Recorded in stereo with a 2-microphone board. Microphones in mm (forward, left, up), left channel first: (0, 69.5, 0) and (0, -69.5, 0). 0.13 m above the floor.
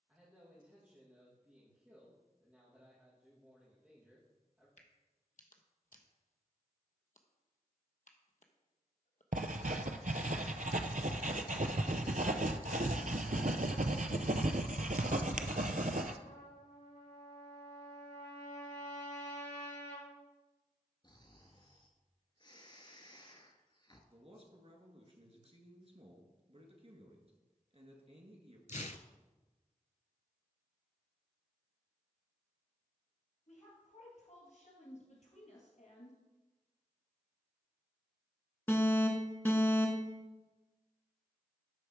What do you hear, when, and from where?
0.1 s a man speaking: 10° right (ahead or behind), 3 m
4.8 s a crack: 70° left (ahead or behind), 0.9 m
9.3 s writing: 75° right (ahead or behind), 0.6 m
16.2 s a trumpet: 75° left (ahead or behind), 3 m
21.0 s snoring: 35° left (ahead or behind), 0.9 m
24.1 s a man speaking: 45° right (ahead or behind), 1.6 m
28.7 s tearing paper: 65° left (ahead or behind), 0.5 m
33.5 s a woman speaking: 60° left (ahead or behind), 2.5 m
38.7 s an alarm: 15° left (ahead or behind), 1.2 m